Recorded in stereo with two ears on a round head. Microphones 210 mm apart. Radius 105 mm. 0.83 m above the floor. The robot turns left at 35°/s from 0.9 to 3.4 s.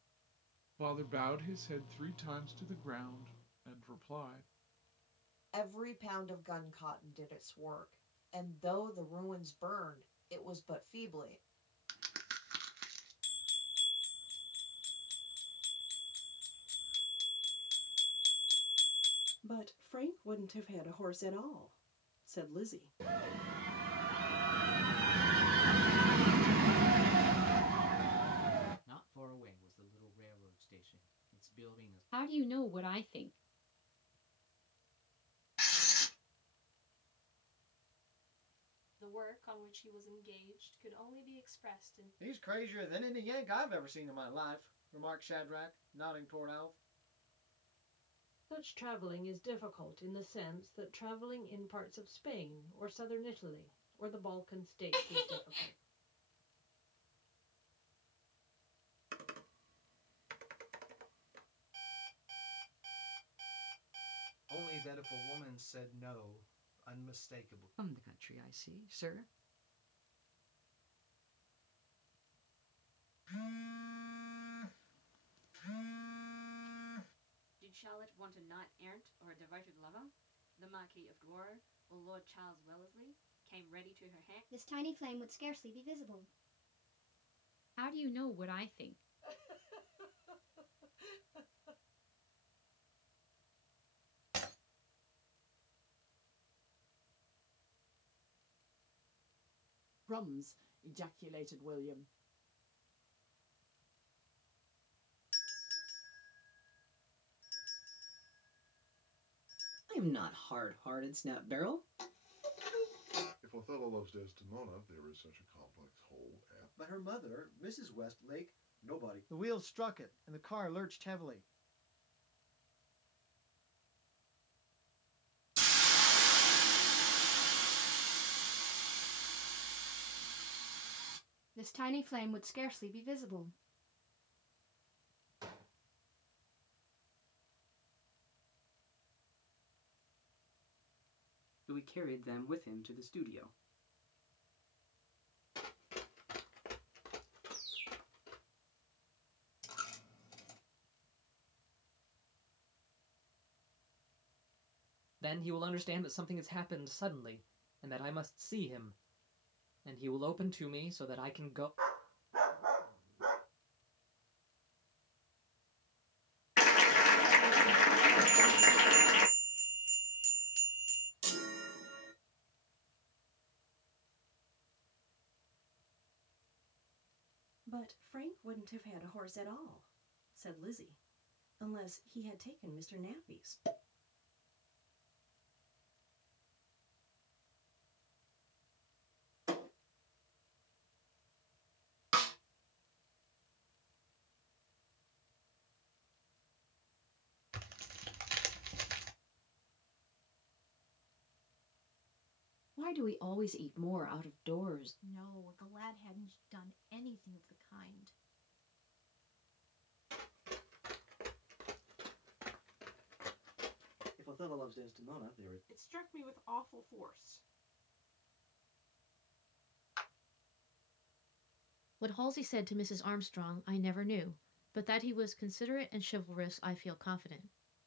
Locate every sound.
0.8 s a woman speaking: 100° right, 0.7 m; by 4.5 s 175° left, 0.7 m
5.5 s a woman speaking: 25° left (ahead or behind), 1.8 m
11.9 s a crack: 45° right (ahead or behind), 0.6 m
13.2 s a bell: 45° left (ahead or behind), 1.2 m
19.4 s a woman speaking: 30° left (ahead or behind), 1.5 m
23.0 s a scream: 40° right (ahead or behind), 0.6 m
28.9 s a man speaking: 50° left (ahead or behind), 1.4 m
32.1 s a woman speaking: 20° left (ahead or behind), 0.7 m
35.6 s writing: 45° left (ahead or behind), 1.9 m
39.0 s a woman speaking: 55° left (ahead or behind), 1.9 m
42.2 s a man speaking: 55° right (ahead or behind), 1.4 m
48.5 s a woman speaking: 25° left (ahead or behind), 1.7 m
54.9 s a giggle: 10° left (ahead or behind), 1.3 m
59.1 s typing on a keyboard: 40° right (ahead or behind), 0.7 m
61.7 s an alarm clock: 70° right (ahead or behind), 1.3 m
64.5 s a man speaking: 10° left (ahead or behind), 1.9 m
67.8 s a man speaking: 60° right (ahead or behind), 0.7 m
73.3 s a phone buzzing: 60° left (ahead or behind), 0.6 m
77.6 s a woman speaking: 45° right (ahead or behind), 1.8 m
84.5 s a woman speaking: 30° right (ahead or behind), 1.4 m
87.8 s a woman speaking: 40° left (ahead or behind), 0.6 m
89.2 s a giggle: 20° left (ahead or behind), 1.9 m
94.3 s breaking glass: 65° right (ahead or behind), 1.2 m
100.1 s a woman speaking: 15° right (ahead or behind), 0.7 m
105.3 s a doorbell: 10° left (ahead or behind), 0.9 m
109.9 s a man speaking: 20° right (ahead or behind), 1.2 m
112.0 s a chime: 30° left (ahead or behind), 0.8 m
113.4 s a man speaking: 40° right (ahead or behind), 1.5 m
116.8 s a man speaking: 50° left (ahead or behind), 1.6 m
119.3 s a man speaking: centre (ahead or behind), 0.6 m
125.6 s a hiss: 55° right (ahead or behind), 0.7 m
131.6 s a woman speaking: 5° left (ahead or behind), 0.9 m
135.4 s a gunshot: 15° right (ahead or behind), 0.6 m
141.7 s a man speaking: 60° left (ahead or behind), 1.7 m
145.6 s running footsteps: 15° left (ahead or behind), 0.9 m; by 148.4 s 40° left (ahead or behind), 1.8 m
147.5 s a bird: 50° right (ahead or behind), 1.3 m
149.6 s a dropped coin: 15° left (ahead or behind), 0.8 m
155.2 s a man speaking: 15° right (ahead or behind), 0.7 m
161.8 s a dog barking: 60° right (ahead or behind), 0.6 m
166.6 s a clap: 35° left (ahead or behind), 1.0 m
168.3 s a bell: 35° right (ahead or behind), 1.4 m
171.2 s a chime: 55° right (ahead or behind), 0.7 m
177.7 s a woman speaking: 45° right (ahead or behind), 1.6 m
183.7 s a pop: 50° left (ahead or behind), 1.5 m
189.5 s a thud: 15° right (ahead or behind), 1.2 m
192.1 s a snare drum: 75° right (ahead or behind), 0.8 m
197.5 s tearing paper: 40° right (ahead or behind), 0.7 m
202.8 s a woman speaking: 20° left (ahead or behind), 0.9 m
205.0 s a woman speaking: 55° left (ahead or behind), 0.7 m
210.1 s running footsteps: 50° right (ahead or behind), 1.4 m; by 214.1 s 25° left (ahead or behind), 1.2 m
214.2 s a man speaking: 25° right (ahead or behind), 1.5 m
215.7 s a woman speaking: 10° left (ahead or behind), 2 m
220.0 s a clap: 60° left (ahead or behind), 1.9 m
222.0 s a woman speaking: 40° left (ahead or behind), 0.5 m